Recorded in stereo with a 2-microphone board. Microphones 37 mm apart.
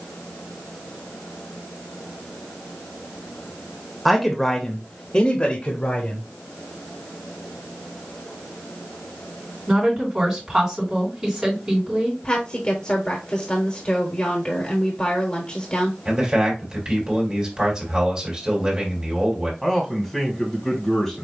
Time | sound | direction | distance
4.0 | a man speaking | 5° right (ahead or behind) | 1.0 m
9.7 | a woman speaking | 15° right (ahead or behind) | 3 m
12.2 | a woman speaking | 30° left (ahead or behind) | 1.0 m
16.1 | a man speaking | 25° right (ahead or behind) | 2.5 m
19.6 | a man speaking | 5° left (ahead or behind) | 2.5 m